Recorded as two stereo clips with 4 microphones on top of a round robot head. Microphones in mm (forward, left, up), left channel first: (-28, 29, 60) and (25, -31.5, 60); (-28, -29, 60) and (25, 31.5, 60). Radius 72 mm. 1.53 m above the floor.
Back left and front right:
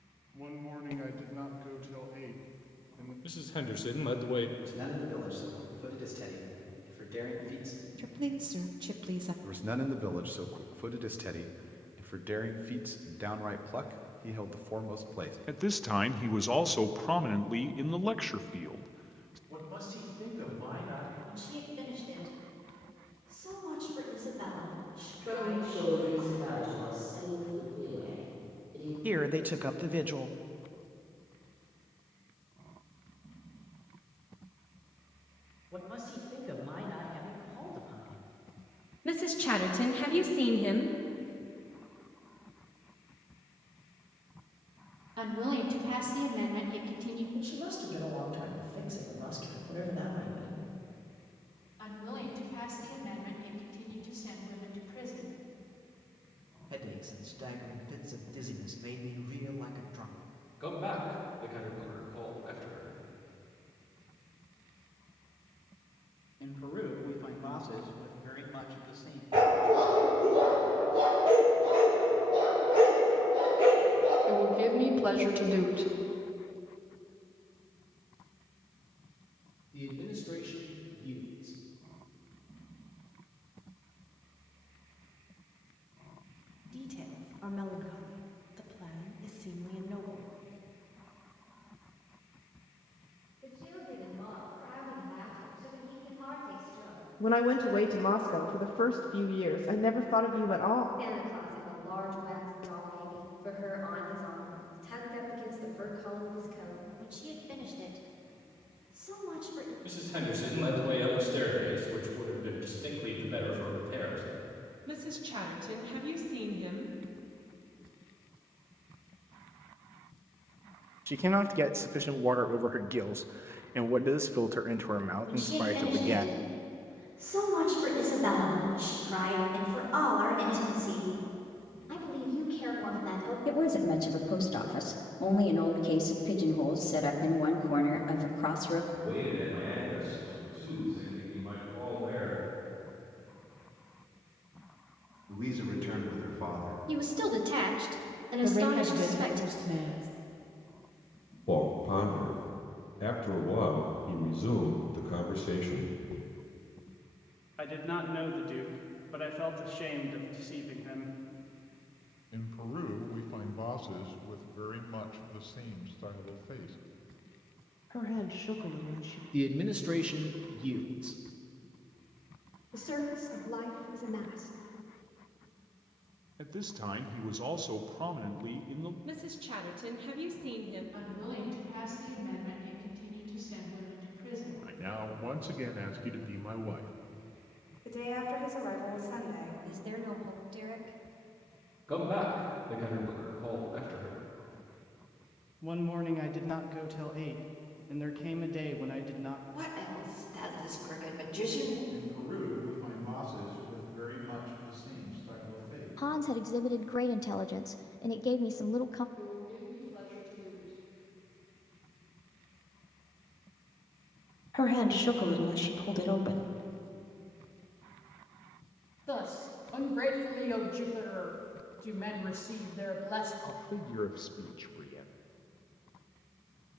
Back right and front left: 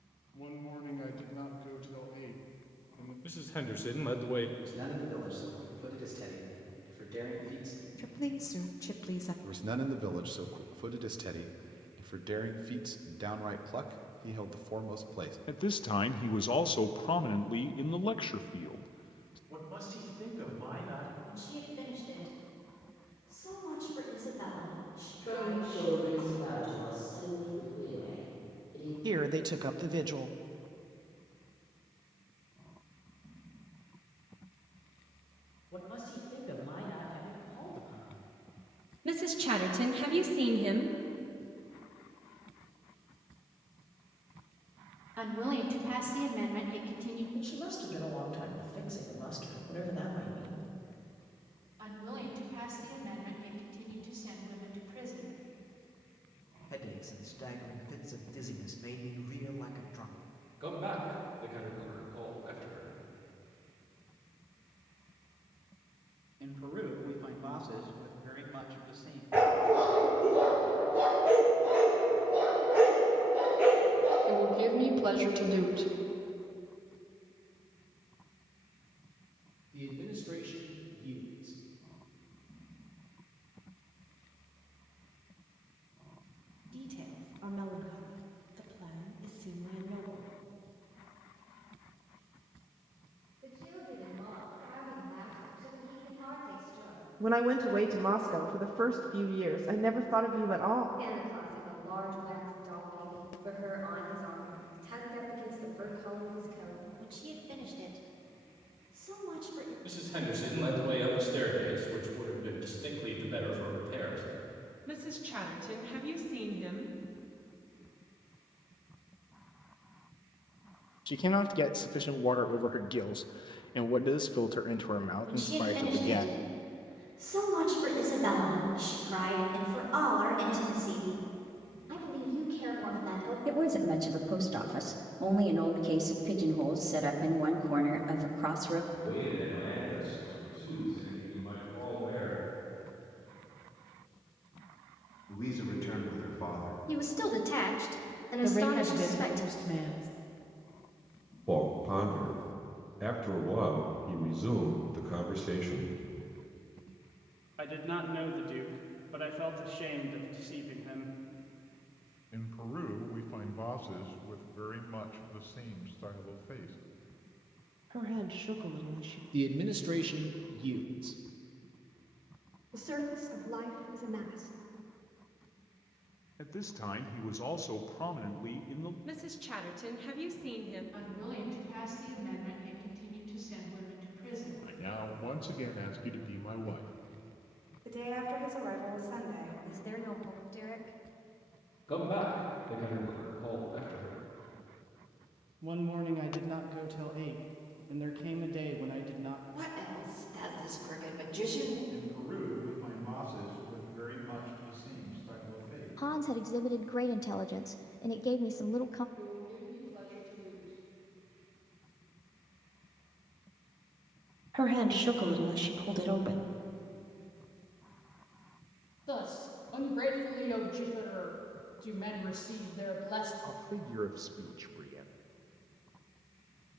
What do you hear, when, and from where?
0.3 s a man speaking: 115° right, 1.5 m
3.2 s a man speaking: 160° left, 0.8 m
4.6 s a man speaking: 5° left, 3.5 m
8.0 s a woman speaking: 80° right, 0.7 m
9.4 s a man speaking: 20° left, 0.8 m
15.5 s a man speaking: 140° right, 0.5 m
19.5 s a man speaking: 5° right, 4 m
21.2 s a woman speaking: 75° right, 5.5 m
25.2 s a woman speaking: 95° right, 5 m
29.0 s a man speaking: 20° left, 0.7 m
35.7 s a man speaking: 125° right, 1.8 m
39.0 s a woman speaking: 55° left, 1.3 m
45.2 s a woman speaking: 20° right, 2.5 m
47.3 s a woman speaking: 50° right, 4 m
51.8 s a woman speaking: 75° left, 4 m
56.7 s a man speaking: 80° right, 1.6 m
60.6 s a man speaking: 40° left, 4 m
66.4 s a man speaking: 85° left, 1.6 m
69.3 s a dog barking: 20° right, 3 m
74.3 s a woman speaking: 20° left, 1.4 m
79.7 s a man speaking: 80° left, 2.5 m
86.7 s a woman speaking: 35° left, 1.8 m
93.4 s a woman speaking: 40° left, 3.5 m
97.2 s a woman speaking: 105° left, 0.6 m
101.0 s a woman speaking: 35° left, 6 m
107.0 s a woman speaking: 25° left, 3.5 m
109.8 s a man speaking: 10° left, 4.5 m
114.9 s a woman speaking: 25° right, 1.9 m
121.1 s a man speaking: 110° right, 0.5 m
125.2 s a woman speaking: 10° left, 5 m
131.9 s a woman speaking: 55° left, 5.5 m
133.4 s a woman speaking: 90° left, 1.1 m
138.9 s a man speaking: 90° right, 5.5 m
145.3 s a man speaking: 80° right, 3.5 m
146.9 s a woman speaking: 75° right, 1.5 m
148.4 s a woman speaking: 50° right, 1.0 m
151.5 s a man speaking: 125° left, 1.1 m
157.6 s a man speaking: 50° left, 1.8 m
162.3 s a man speaking: 160° left, 0.9 m
167.9 s a woman speaking: 80° left, 0.6 m
169.3 s a man speaking: 30° left, 0.7 m
172.7 s a woman speaking: 90° left, 1.8 m
176.4 s a man speaking: 80° right, 0.8 m
179.1 s a woman speaking: 40° right, 1.2 m
180.9 s a woman speaking: 35° right, 6 m
184.6 s a man speaking: 120° right, 0.9 m
187.8 s a woman speaking: 80° left, 2.5 m
189.7 s a woman speaking: 70° right, 1.2 m
191.9 s a man speaking: 110° right, 2 m
195.6 s a man speaking: 35° left, 0.8 m
199.5 s a woman speaking: 25° left, 3 m
201.9 s a man speaking: 10° right, 5 m
206.0 s a woman speaking: straight behind, 0.5 m
209.2 s a woman speaking: 35° left, 5 m
214.5 s a woman speaking: 85° left, 1.2 m
219.1 s a woman speaking: 160° right, 1.2 m
223.4 s a man speaking: 95° left, 0.6 m